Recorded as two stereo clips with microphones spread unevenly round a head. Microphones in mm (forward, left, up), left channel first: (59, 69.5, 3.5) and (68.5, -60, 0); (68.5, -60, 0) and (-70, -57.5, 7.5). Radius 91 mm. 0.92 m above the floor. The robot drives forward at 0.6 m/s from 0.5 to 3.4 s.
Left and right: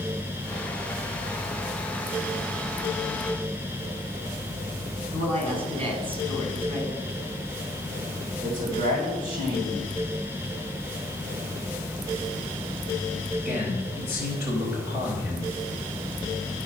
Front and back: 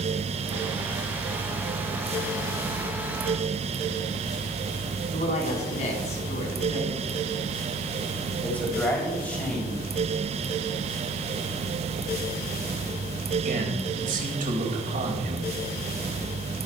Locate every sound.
5.1 s a woman speaking: 40° right, 6 m
8.4 s a man speaking: 80° right, 5 m
13.4 s a man speaking: 165° right, 4 m